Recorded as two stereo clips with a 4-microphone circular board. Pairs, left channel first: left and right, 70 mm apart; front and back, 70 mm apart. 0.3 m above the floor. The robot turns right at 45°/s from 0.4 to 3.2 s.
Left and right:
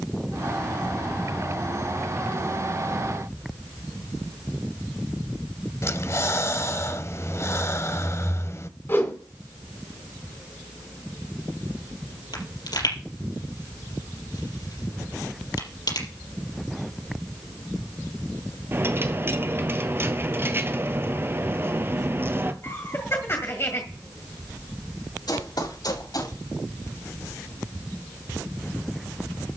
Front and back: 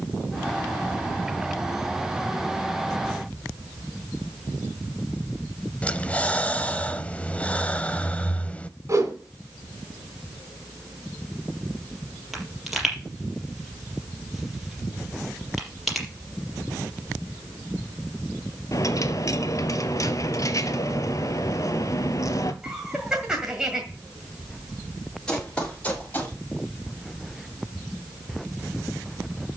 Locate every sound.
5.8 s breathing: 65° left, 0.8 m
8.9 s a whoosh: 140° left, 2.5 m
12.3 s a pop: 90° left, 4.5 m
18.7 s a dropped coin: 35° right, 0.9 m
22.6 s laughter: 105° left, 1.8 m
25.3 s running footsteps: 75° left, 5 m; by 26.3 s 65° left, 6 m